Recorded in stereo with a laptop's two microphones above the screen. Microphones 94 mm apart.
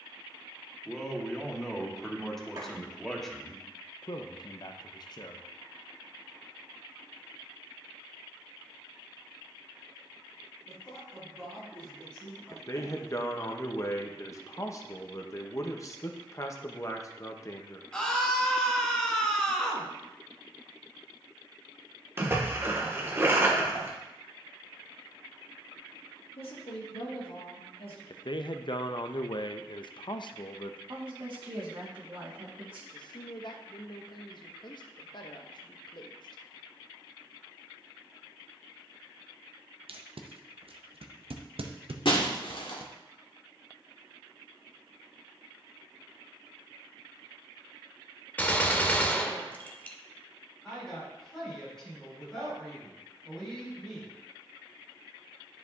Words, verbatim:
Well, we all know pretty much what's in the collection. Quillen came back to his chair. If they had gone on their way, it is possible that they would have slipped past the blacks without danger. Ah! If they had gone on their way, it is possible that Osvestria's rank of life had been... The sooner that window pane is replaced, the better I shall be pleased. I got plenty of tingle without reading. Believe me.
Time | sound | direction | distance
0.8 | a man speaking | 5° left (ahead or behind) | 1.7 m
2.6 | a clap | 45° right (ahead or behind) | 2 m
4.0 | a man speaking | 45° left (ahead or behind) | 0.7 m
10.7 | a man speaking | 10° left (ahead or behind) | 2.5 m
12.5 | a man speaking | 35° left (ahead or behind) | 0.9 m
17.9 | a scream | 10° left (ahead or behind) | 1.1 m
22.2 | a splash | 25° right (ahead or behind) | 0.9 m
26.4 | a woman speaking | 80° left | 1.7 m
28.1 | a man speaking | 55° left (ahead or behind) | 0.5 m
30.9 | a woman speaking | 60° right (ahead or behind) | 1.7 m
32.9 | a woman speaking | 50° left (ahead or behind) | 0.9 m
39.9 | tape being pulled | 80° right | 0.6 m
42.0 | breaking glass | 60° left (ahead or behind) | 1.2 m
48.4 | a gunshot | 20° left (ahead or behind) | 0.7 m
50.6 | a woman speaking | 5° left (ahead or behind) | 3.5 m